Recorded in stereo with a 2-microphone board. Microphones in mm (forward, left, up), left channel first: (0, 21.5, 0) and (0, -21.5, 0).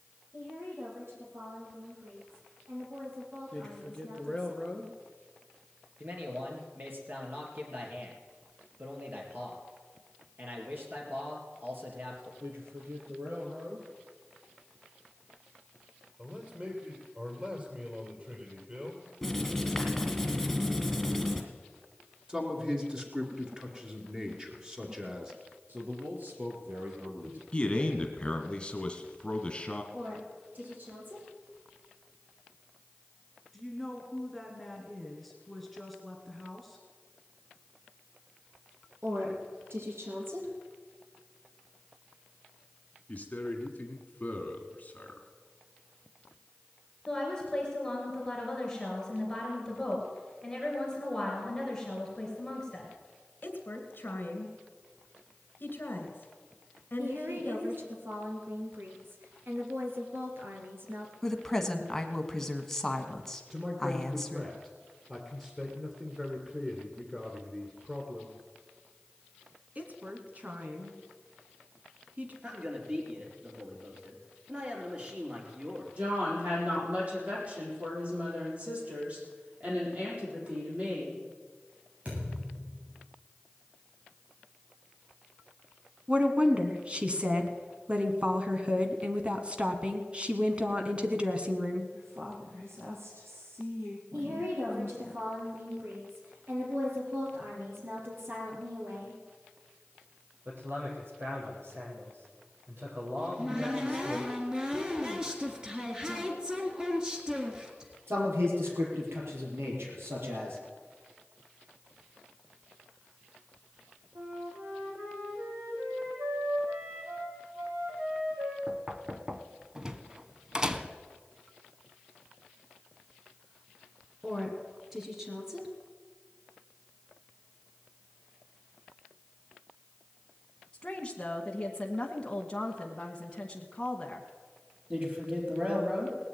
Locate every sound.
0.3 s a woman speaking: 65° right (ahead or behind), 8 m
3.5 s a man speaking: 10° left (ahead or behind), 2.5 m
6.0 s a man speaking: 45° right (ahead or behind), 3 m
12.4 s a man speaking: 70° right (ahead or behind), 4 m
16.2 s a man speaking: 30° right (ahead or behind), 4 m
19.2 s writing: 5° left (ahead or behind), 2 m
22.3 s a man speaking: 20° right (ahead or behind), 2.5 m
25.7 s a man speaking: 45° right (ahead or behind), 3 m
27.5 s a man speaking: 25° left (ahead or behind), 1.8 m
29.9 s a woman speaking: 50° right (ahead or behind), 7.5 m
33.5 s a woman speaking: centre (ahead or behind), 2.0 m
39.0 s a woman speaking: 75° right (ahead or behind), 5 m
43.1 s a man speaking: 35° left (ahead or behind), 1.9 m
47.1 s a woman speaking: 10° left (ahead or behind), 3 m
53.4 s a woman speaking: 50° left (ahead or behind), 2.5 m
57.0 s a woman speaking: 60° right (ahead or behind), 2.5 m
61.2 s a woman speaking: 10° left (ahead or behind), 1.2 m
63.5 s a man speaking: 10° right (ahead or behind), 2 m
69.8 s a woman speaking: 40° right (ahead or behind), 1.9 m
72.4 s a man speaking: 35° right (ahead or behind), 3.5 m
76.0 s a woman speaking: 40° right (ahead or behind), 7 m
82.0 s a thud: 35° right (ahead or behind), 8.5 m
86.1 s a woman speaking: 25° right (ahead or behind), 1.4 m
91.9 s a woman speaking: 75° right (ahead or behind), 4 m
94.1 s a woman speaking: 65° right (ahead or behind), 3.5 m
100.5 s a man speaking: 65° right (ahead or behind), 5.5 m
103.2 s a cupboard door: 20° right (ahead or behind), 1.9 m
108.1 s a man speaking: 70° right (ahead or behind), 4.5 m
114.2 s a flute: 80° right, 4 m
118.7 s knocking: 15° right (ahead or behind), 0.8 m
124.2 s a woman speaking: 10° right (ahead or behind), 2.5 m
130.7 s a woman speaking: 25° left (ahead or behind), 1.1 m
134.9 s a man speaking: 40° right (ahead or behind), 4 m